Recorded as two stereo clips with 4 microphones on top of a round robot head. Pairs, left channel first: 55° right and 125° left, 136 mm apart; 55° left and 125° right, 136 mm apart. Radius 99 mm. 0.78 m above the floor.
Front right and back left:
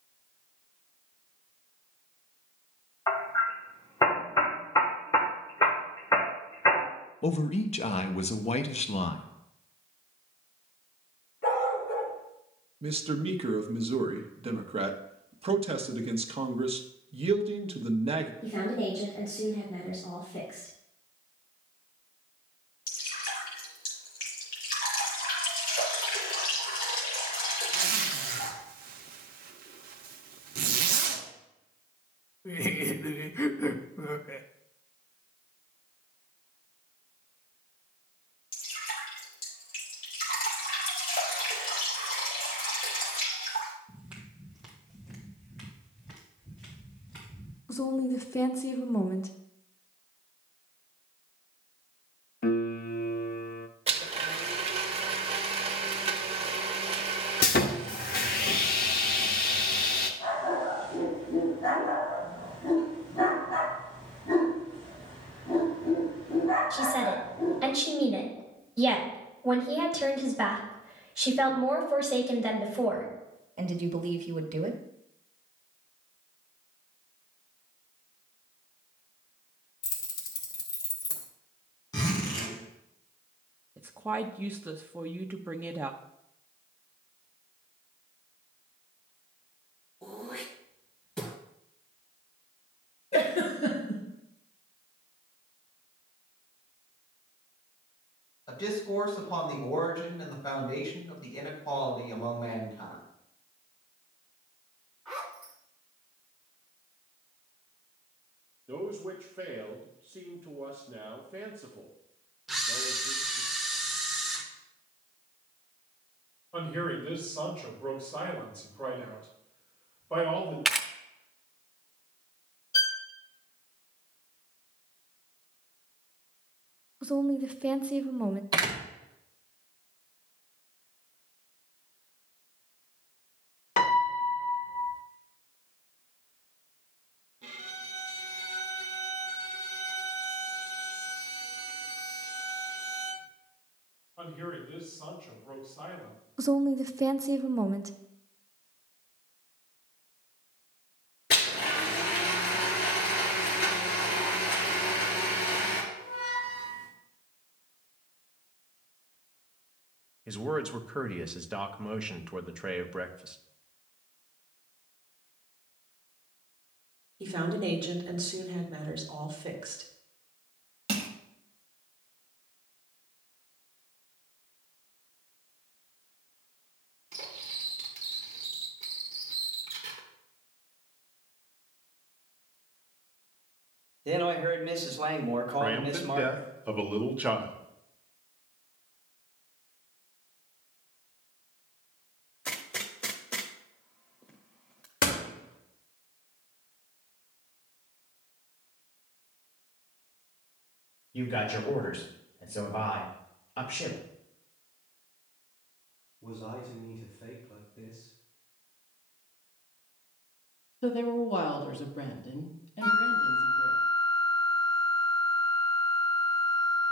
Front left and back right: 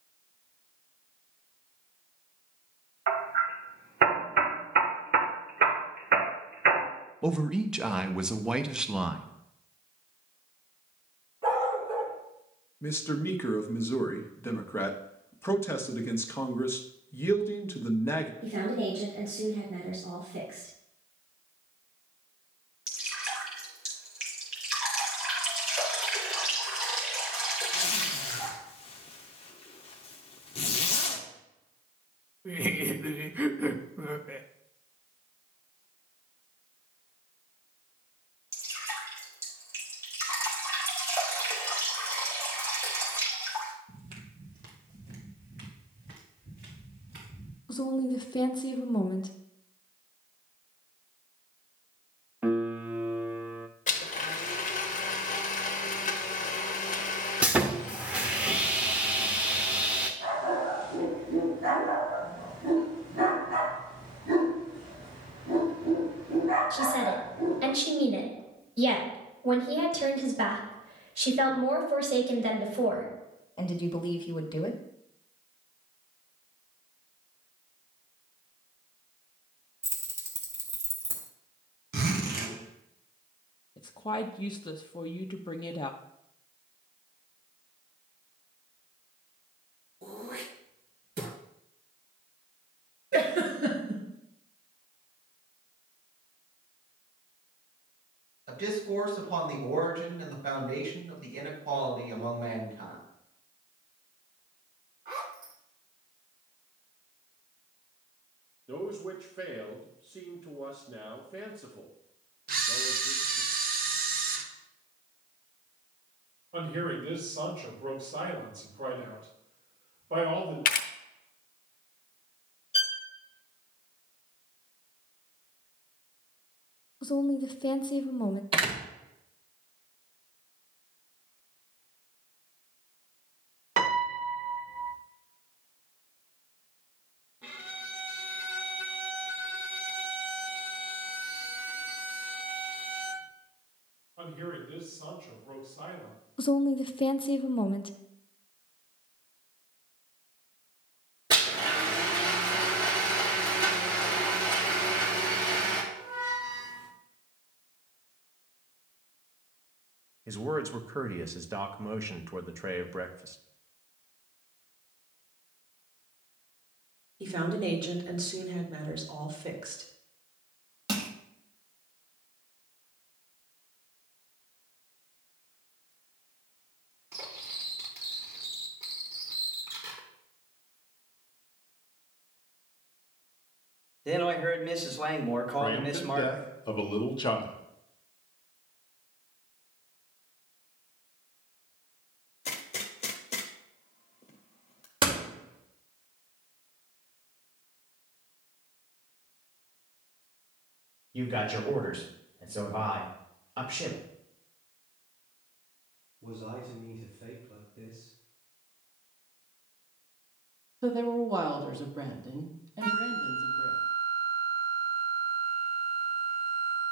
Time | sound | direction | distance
3.1 | hammering | 125° right | 1.3 m
7.2 | a man speaking | 40° right | 0.6 m
11.4 | a dog barking | 70° right | 2.5 m
12.8 | a man speaking | 120° left | 0.9 m
18.4 | a woman speaking | 115° right | 2.5 m
22.9 | dripping | 40° right | 3.5 m
27.7 | a zipper | 105° left | 0.6 m
32.5 | laughter | 80° right | 0.8 m
38.5 | dripping | 55° right | 3.5 m
43.9 | footsteps | 160° right | 1.1 m
47.7 | a woman speaking | 10° left | 0.7 m
52.4 | a piano | 45° right | 0.5 m
53.9 | a blender | 80° left | 0.9 m
57.4 | sawing | 45° right | 0.5 m
60.2 | a dog barking | 125° right | 4.5 m
66.7 | a woman speaking | 150° right | 4 m
73.6 | a woman speaking | 110° left | 1.4 m
79.8 | keys jangling | 50° right | 1.5 m
81.9 | a zipper | 120° right | 1.7 m
83.8 | a woman speaking | 60° left | 0.6 m
90.0 | throat clearing | 140° right | 1.5 m
93.1 | a giggle | 105° right | 2.5 m
98.5 | a man speaking | 120° right | 4 m
105.0 | a zipper | 145° right | 3 m
108.7 | a man speaking | 170° right | 1.3 m
112.5 | a camera shutter | 150° right | 0.6 m
116.5 | a man speaking | 135° right | 4 m
120.7 | a camera shutter | 35° left | 0.6 m
122.7 | a violin | 10° left | 0.9 m
127.0 | a woman speaking | 50° left | 0.6 m
128.5 | a door slam | 175° right | 1.1 m
133.8 | a piano | 90° right | 1.0 m
137.4 | a violin | 160° left | 0.9 m
144.2 | a man speaking | 140° right | 3.5 m
146.4 | a woman speaking | 70° left | 0.6 m
151.3 | a blender | 65° right | 3 m
155.9 | a squeak | 100° right | 4.5 m
160.3 | a man speaking | 160° right | 0.9 m
167.2 | a woman speaking | straight behind | 1.7 m
170.9 | crushing | 175° left | 1.1 m
177.1 | cutlery clinking | 165° left | 1.4 m
184.1 | a man speaking | 150° left | 1.5 m
185.6 | a man speaking | 55° left | 1.0 m
192.4 | a gunshot | 20° left | 0.6 m
195.0 | a door slam | 75° right | 2.5 m
201.1 | a man speaking | 80° right | 1.7 m
206.2 | a man speaking | 125° right | 2.5 m
210.8 | a woman speaking | 65° right | 1.4 m
212.8 | a flute | 120° right | 0.7 m